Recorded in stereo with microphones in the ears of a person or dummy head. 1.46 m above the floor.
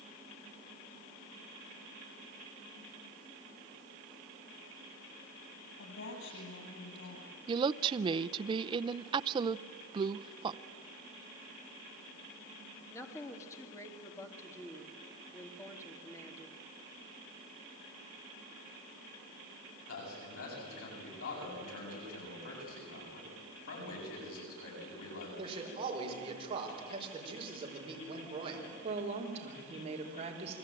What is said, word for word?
You look to me to be in an absolute blue funk. Nothing was too great for Buck to do when Thornton commanded. Thus, investments come to be thought of in terms of total purchasing power, from which it is expected to realize. There should always be a trough to catch the juices of the meat when broiled. For a long time, he made a practice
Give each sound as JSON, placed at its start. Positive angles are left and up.
{"t": 5.8, "sound": "a woman speaking", "side_deg": 70, "distance_m": 8.5}
{"t": 7.5, "sound": "a woman speaking", "side_deg": -25, "distance_m": 0.7}
{"t": 12.9, "sound": "a woman speaking", "side_deg": 15, "distance_m": 3.0}
{"t": 19.9, "sound": "a man speaking", "side_deg": 85, "distance_m": 8.5}
{"t": 25.4, "sound": "a man speaking", "side_deg": -30, "distance_m": 5.5}
{"t": 28.8, "sound": "a woman speaking", "side_deg": -35, "distance_m": 4.0}